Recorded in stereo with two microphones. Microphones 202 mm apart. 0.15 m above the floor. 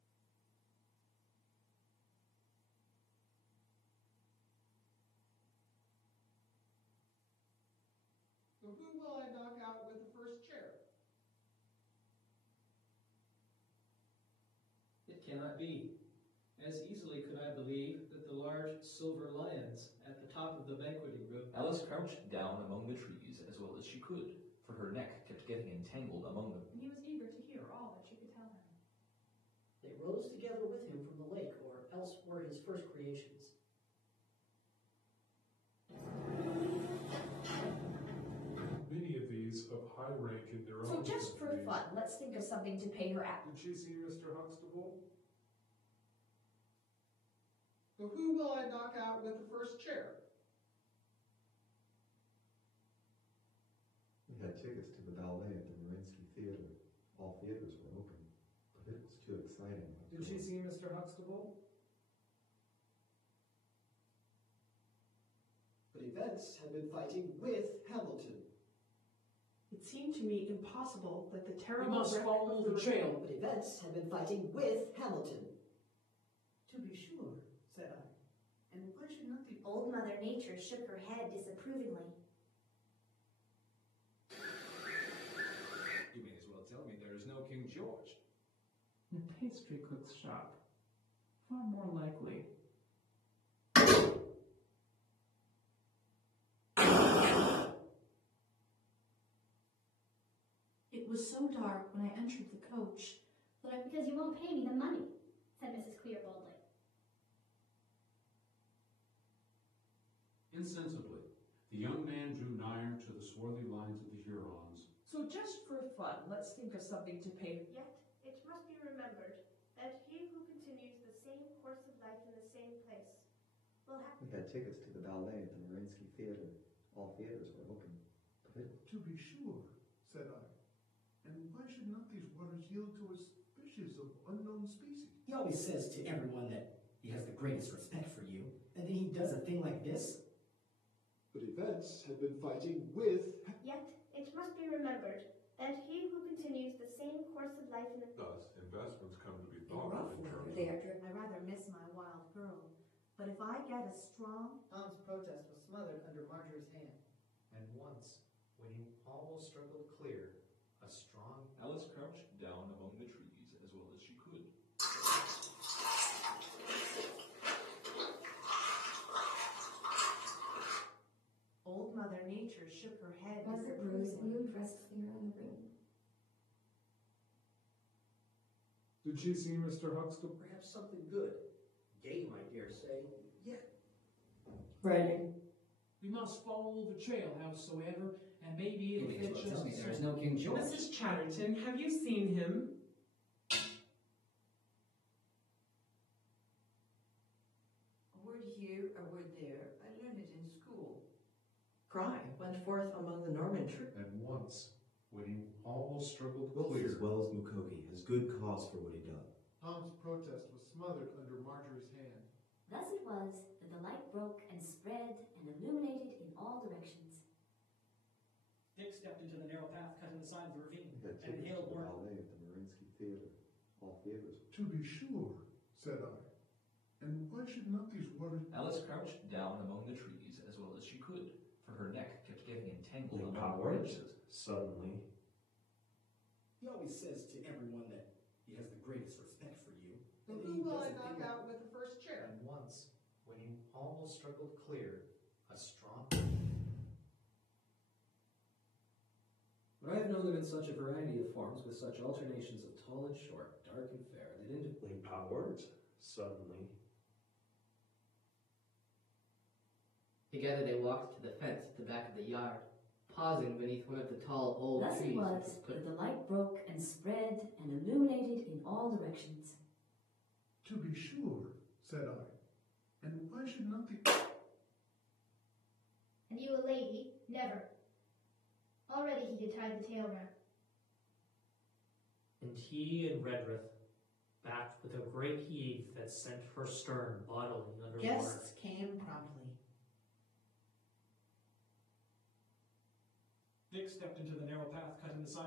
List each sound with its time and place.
8.6 s a woman speaking: 25° left (ahead or behind), 1.8 m
15.1 s a man speaking: 25° left (ahead or behind), 1.7 m
21.5 s a man speaking: 20° right (ahead or behind), 1.1 m
26.7 s a woman speaking: 10° left (ahead or behind), 1.2 m
29.8 s a man speaking: 35° left (ahead or behind), 1.8 m
35.9 s a sliding door: 40° right (ahead or behind), 0.7 m
38.9 s a man speaking: 15° left (ahead or behind), 1.1 m
40.8 s a woman speaking: 35° left (ahead or behind), 1.2 m
43.4 s a woman speaking: 5° left (ahead or behind), 1.6 m
48.0 s a woman speaking: 30° right (ahead or behind), 1.2 m
54.3 s a man speaking: 30° left (ahead or behind), 1.2 m
60.1 s a woman speaking: 35° left (ahead or behind), 1.9 m
65.9 s a man speaking: 15° left (ahead or behind), 1.9 m
69.7 s a woman speaking: 15° right (ahead or behind), 1.2 m
71.8 s a woman speaking: 20° right (ahead or behind), 1.5 m
73.2 s a man speaking: centre (ahead or behind), 1.1 m
76.7 s a man speaking: 20° left (ahead or behind), 1.3 m
79.6 s a woman speaking: 5° left (ahead or behind), 1.8 m
84.3 s a bird: centre (ahead or behind), 0.7 m
86.1 s a man speaking: 20° left (ahead or behind), 1.4 m
89.1 s a woman speaking: 30° right (ahead or behind), 1.4 m
93.8 s a door slam: 40° left (ahead or behind), 1.1 m
96.8 s an explosion: 15° right (ahead or behind), 0.7 m
100.9 s a woman speaking: 5° left (ahead or behind), 1.3 m
103.8 s a woman speaking: 5° left (ahead or behind), 1.6 m
110.5 s a man speaking: 20° right (ahead or behind), 1.2 m
115.1 s a woman speaking: 20° left (ahead or behind), 1.3 m
117.7 s a woman speaking: 5° right (ahead or behind), 1.8 m
124.2 s a man speaking: 25° left (ahead or behind), 1.9 m
128.9 s a man speaking: 10° right (ahead or behind), 1.1 m
135.3 s a man speaking: 5° left (ahead or behind), 1.8 m
141.3 s a man speaking: 20° left (ahead or behind), 1.3 m
143.6 s a woman speaking: 20° right (ahead or behind), 1.0 m
148.2 s a man speaking: 40° left (ahead or behind), 1.7 m
149.7 s a woman speaking: 30° right (ahead or behind), 1.2 m
151.0 s a woman speaking: 10° left (ahead or behind), 1.8 m
154.7 s a man speaking: 20° left (ahead or behind), 1.8 m
157.5 s a man speaking: 5° left (ahead or behind), 1.9 m
161.6 s a man speaking: 15° right (ahead or behind), 1.7 m
164.8 s chewing: 35° left (ahead or behind), 1.7 m
171.7 s a woman speaking: 5° right (ahead or behind), 1.3 m
173.4 s a woman speaking: 35° left (ahead or behind), 1.9 m
179.0 s a woman speaking: 20° left (ahead or behind), 1.2 m
180.4 s a man speaking: 25° right (ahead or behind), 1.1 m
182.6 s writing: 20° right (ahead or behind), 1.1 m
186.0 s a woman speaking: 5° right (ahead or behind), 1.5 m
189.0 s a man speaking: 25° right (ahead or behind), 1.6 m
190.5 s a woman speaking: 5° left (ahead or behind), 1.9 m
193.5 s dishes clattering: 35° right (ahead or behind), 0.9 m
198.1 s a woman speaking: 5° right (ahead or behind), 1.4 m
201.9 s a woman speaking: 25° left (ahead or behind), 1.8 m
203.9 s a man speaking: 15° left (ahead or behind), 1.7 m
206.5 s a man speaking: 10° right (ahead or behind), 1.1 m
209.6 s a man speaking: centre (ahead or behind), 1.4 m
212.7 s a woman speaking: 25° left (ahead or behind), 1.3 m
218.8 s a man speaking: 35° left (ahead or behind), 2.0 m
220.9 s a man speaking: 20° left (ahead or behind), 1.4 m
224.5 s a man speaking: 20° left (ahead or behind), 1.9 m
228.5 s a man speaking: 20° right (ahead or behind), 1.2 m
233.1 s a man speaking: 25° left (ahead or behind), 1.2 m
236.6 s a man speaking: centre (ahead or behind), 1.8 m
240.3 s a woman speaking: 20° left (ahead or behind), 1.5 m
242.2 s a man speaking: 20° right (ahead or behind), 1.6 m
246.1 s a thud: 40° left (ahead or behind), 0.6 m
249.8 s a man speaking: 25° left (ahead or behind), 1.5 m
254.8 s a man speaking: 15° left (ahead or behind), 1.8 m
260.3 s a man speaking: 10° right (ahead or behind), 1.4 m
264.8 s a woman speaking: 25° right (ahead or behind), 1.2 m
270.6 s a man speaking: centre (ahead or behind), 1.7 m
274.1 s breaking glass: 40° right (ahead or behind), 1.1 m
276.3 s a woman speaking: 35° right (ahead or behind), 1.6 m
282.4 s a man speaking: 10° left (ahead or behind), 1.1 m
287.9 s a woman speaking: 30° left (ahead or behind), 1.6 m
293.7 s a man speaking: 5° right (ahead or behind), 1.6 m